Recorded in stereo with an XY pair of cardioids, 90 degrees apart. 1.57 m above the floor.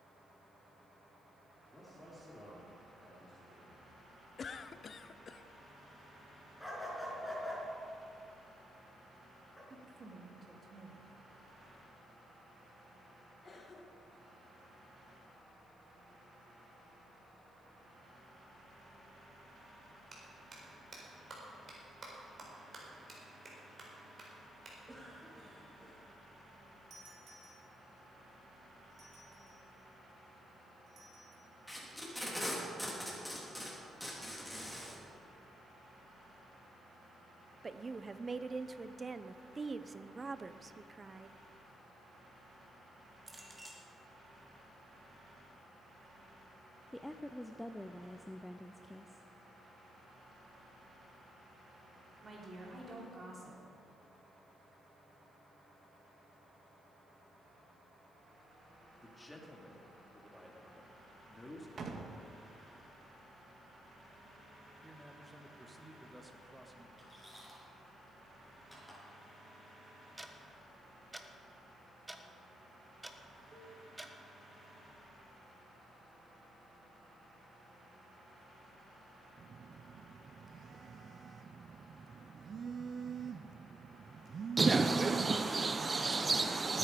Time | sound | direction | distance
1.7 | a man speaking | 5° left | 4 m
4.4 | a cough | 50° left | 0.8 m
6.6 | a dog barking | straight ahead | 4.5 m
9.7 | a woman speaking | 40° right | 3 m
13.4 | a cough | 45° left | 2 m
20.1 | a clap | 35° right | 4.5 m
24.9 | a cough | 10° right | 3.5 m
26.9 | a doorbell | 40° right | 5 m
31.7 | tape being pulled | 5° left | 3 m
37.6 | a woman speaking | 30° right | 0.7 m
43.3 | a clink | 15° right | 2.5 m
46.9 | a woman speaking | 10° left | 0.6 m
52.2 | a woman speaking | 35° right | 3.5 m
59.0 | a man speaking | 15° left | 2.5 m
61.8 | a door slam | 50° right | 1.7 m
64.8 | a man speaking | 5° right | 1.8 m
67.0 | a squeak | 5° left | 5 m
70.2 | ticking | 10° right | 1.2 m
73.5 | a cowbell | 40° right | 3 m
79.4 | a phone buzzing | 50° right | 0.5 m
84.6 | a bird | 30° right | 0.9 m